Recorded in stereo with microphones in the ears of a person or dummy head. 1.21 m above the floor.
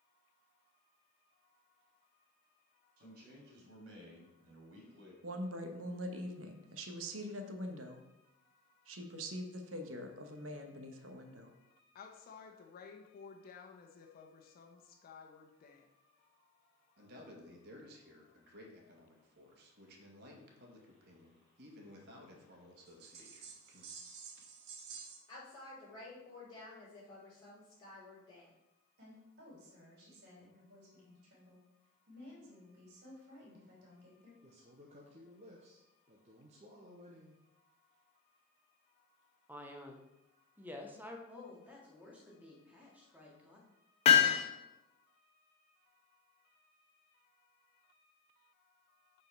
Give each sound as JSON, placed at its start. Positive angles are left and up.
{"t": 3.0, "sound": "a man speaking", "side_deg": -50, "distance_m": 2.5}
{"t": 5.2, "sound": "a woman speaking", "side_deg": -80, "distance_m": 1.1}
{"t": 11.9, "sound": "a woman speaking", "side_deg": 50, "distance_m": 1.1}
{"t": 17.0, "sound": "a man speaking", "side_deg": -60, "distance_m": 2.0}
{"t": 22.9, "sound": "a bell", "side_deg": -65, "distance_m": 1.2}
{"t": 25.3, "sound": "a woman speaking", "side_deg": 30, "distance_m": 4.0}
{"t": 29.0, "sound": "a woman speaking", "side_deg": -65, "distance_m": 3.5}
{"t": 34.4, "sound": "a man speaking", "side_deg": -40, "distance_m": 0.8}
{"t": 39.5, "sound": "a man speaking", "side_deg": -15, "distance_m": 0.8}
{"t": 41.3, "sound": "a woman speaking", "side_deg": -10, "distance_m": 1.9}
{"t": 44.0, "sound": "hammering", "side_deg": 35, "distance_m": 0.8}